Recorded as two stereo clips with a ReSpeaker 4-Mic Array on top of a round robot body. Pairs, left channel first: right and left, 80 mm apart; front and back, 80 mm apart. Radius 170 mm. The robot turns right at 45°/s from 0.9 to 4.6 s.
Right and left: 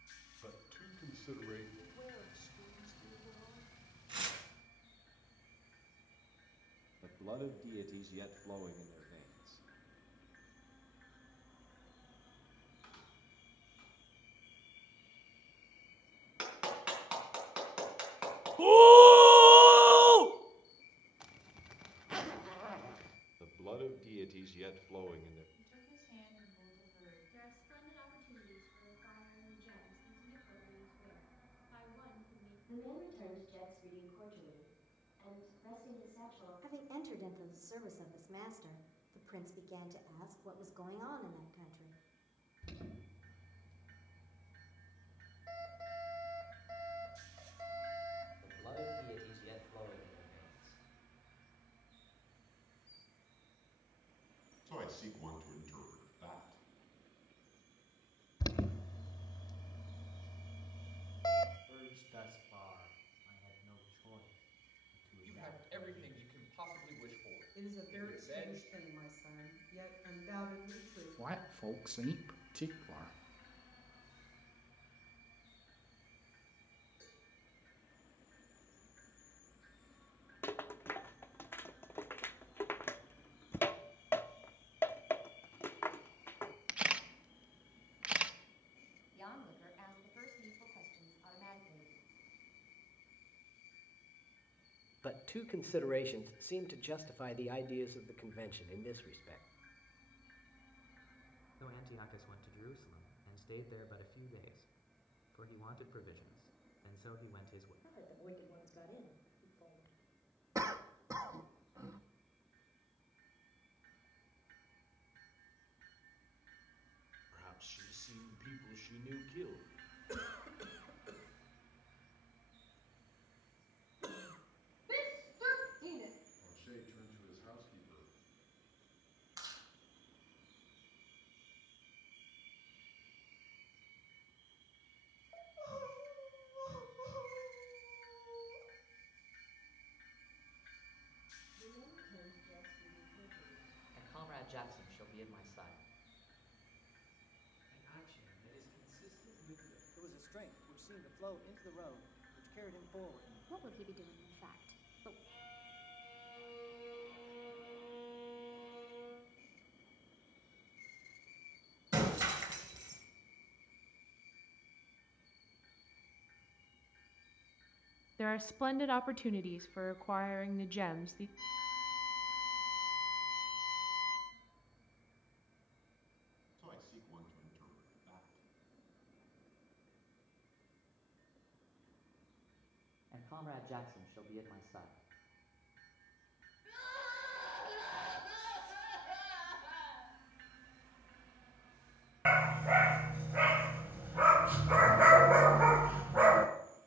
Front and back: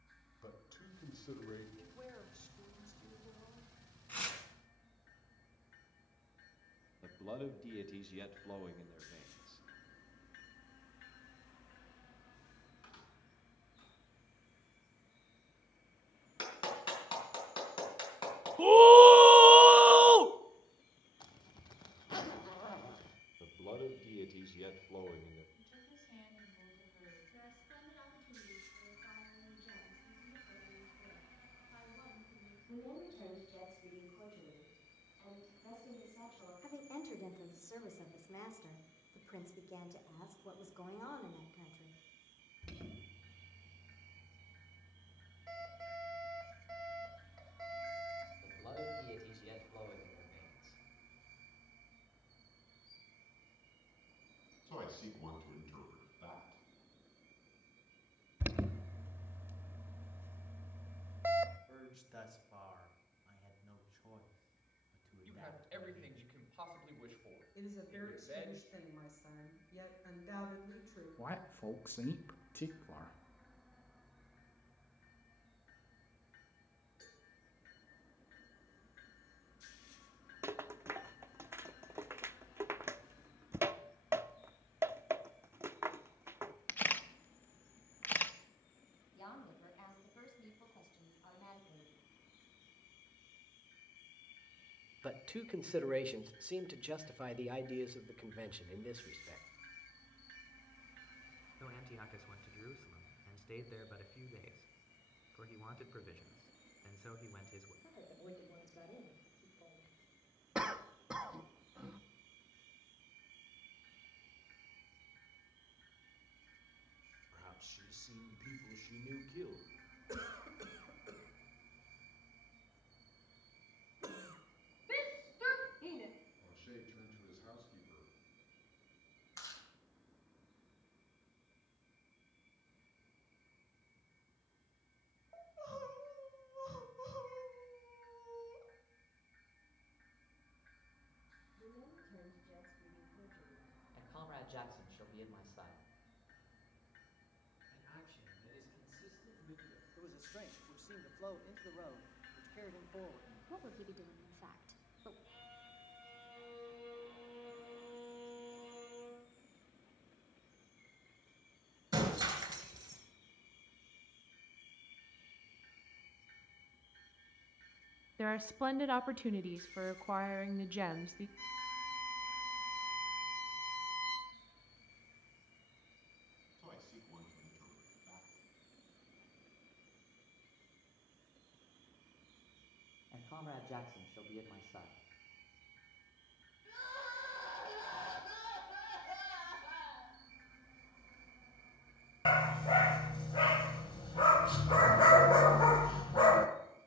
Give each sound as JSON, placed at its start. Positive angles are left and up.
{"t": 0.4, "sound": "a man speaking", "azimuth_deg": -25, "distance_m": 2.0}
{"t": 1.8, "sound": "a woman speaking", "azimuth_deg": -105, "distance_m": 2.5}
{"t": 4.1, "sound": "tearing paper", "azimuth_deg": 70, "distance_m": 3.0}
{"t": 7.0, "sound": "a man speaking", "azimuth_deg": 80, "distance_m": 1.4}
{"t": 12.8, "sound": "a cupboard door", "azimuth_deg": -5, "distance_m": 6.5}
{"t": 16.4, "sound": "a clap", "azimuth_deg": 10, "distance_m": 4.5}
{"t": 18.6, "sound": "a scream", "azimuth_deg": 125, "distance_m": 0.7}
{"t": 21.2, "sound": "a zipper", "azimuth_deg": 10, "distance_m": 1.4}
{"t": 23.4, "sound": "a man speaking", "azimuth_deg": 10, "distance_m": 1.5}
{"t": 25.6, "sound": "a woman speaking", "azimuth_deg": -30, "distance_m": 5.5}
{"t": 27.3, "sound": "a woman speaking", "azimuth_deg": -20, "distance_m": 8.5}
{"t": 32.6, "sound": "a woman speaking", "azimuth_deg": -15, "distance_m": 6.5}
{"t": 36.6, "sound": "a woman speaking", "azimuth_deg": 50, "distance_m": 2.0}
{"t": 42.6, "sound": "an alarm", "azimuth_deg": 85, "distance_m": 3.5}
{"t": 48.4, "sound": "a man speaking", "azimuth_deg": -30, "distance_m": 4.0}
{"t": 52.9, "sound": "a squeak", "azimuth_deg": -20, "distance_m": 8.5}
{"t": 54.7, "sound": "a man speaking", "azimuth_deg": 5, "distance_m": 4.5}
{"t": 58.4, "sound": "an alarm", "azimuth_deg": -115, "distance_m": 0.9}
{"t": 61.7, "sound": "a man speaking", "azimuth_deg": 90, "distance_m": 3.5}
{"t": 65.2, "sound": "a man speaking", "azimuth_deg": 105, "distance_m": 3.5}
{"t": 67.5, "sound": "a woman speaking", "azimuth_deg": 45, "distance_m": 3.5}
{"t": 71.2, "sound": "a man speaking", "azimuth_deg": 25, "distance_m": 1.1}
{"t": 77.0, "sound": "a cowbell", "azimuth_deg": 25, "distance_m": 5.0}
{"t": 80.4, "sound": "a rattle", "azimuth_deg": -140, "distance_m": 0.7}
{"t": 86.7, "sound": "a camera shutter", "azimuth_deg": 30, "distance_m": 1.0}
{"t": 89.2, "sound": "a woman speaking", "azimuth_deg": -10, "distance_m": 3.5}
{"t": 95.0, "sound": "a man speaking", "azimuth_deg": -125, "distance_m": 1.2}
{"t": 101.6, "sound": "a man speaking", "azimuth_deg": -75, "distance_m": 1.7}
{"t": 107.8, "sound": "a woman speaking", "azimuth_deg": -40, "distance_m": 2.0}
{"t": 110.5, "sound": "a cough", "azimuth_deg": 105, "distance_m": 1.6}
{"t": 117.3, "sound": "a man speaking", "azimuth_deg": 135, "distance_m": 2.0}
{"t": 120.1, "sound": "a cough", "azimuth_deg": 135, "distance_m": 2.0}
{"t": 124.9, "sound": "a shout", "azimuth_deg": 70, "distance_m": 2.0}
{"t": 126.4, "sound": "a man speaking", "azimuth_deg": -15, "distance_m": 8.0}
{"t": 129.4, "sound": "chewing", "azimuth_deg": 50, "distance_m": 3.0}
{"t": 135.3, "sound": "crying", "azimuth_deg": -40, "distance_m": 3.5}
{"t": 141.6, "sound": "a woman speaking", "azimuth_deg": -45, "distance_m": 10.0}
{"t": 143.9, "sound": "a man speaking", "azimuth_deg": -5, "distance_m": 2.5}
{"t": 147.7, "sound": "a man speaking", "azimuth_deg": -40, "distance_m": 10.0}
{"t": 150.0, "sound": "a man speaking", "azimuth_deg": -40, "distance_m": 1.3}
{"t": 153.5, "sound": "a woman speaking", "azimuth_deg": 140, "distance_m": 1.5}
{"t": 155.2, "sound": "a violin", "azimuth_deg": -10, "distance_m": 7.5}
{"t": 161.9, "sound": "breaking glass", "azimuth_deg": 135, "distance_m": 3.5}
{"t": 168.2, "sound": "a woman speaking", "azimuth_deg": -140, "distance_m": 0.7}
{"t": 171.4, "sound": "a violin", "azimuth_deg": -55, "distance_m": 4.5}
{"t": 176.6, "sound": "a man speaking", "azimuth_deg": 85, "distance_m": 6.5}
{"t": 183.1, "sound": "a man speaking", "azimuth_deg": 40, "distance_m": 1.5}
{"t": 186.7, "sound": "crying", "azimuth_deg": 15, "distance_m": 3.5}
{"t": 192.2, "sound": "a dog barking", "azimuth_deg": 20, "distance_m": 1.3}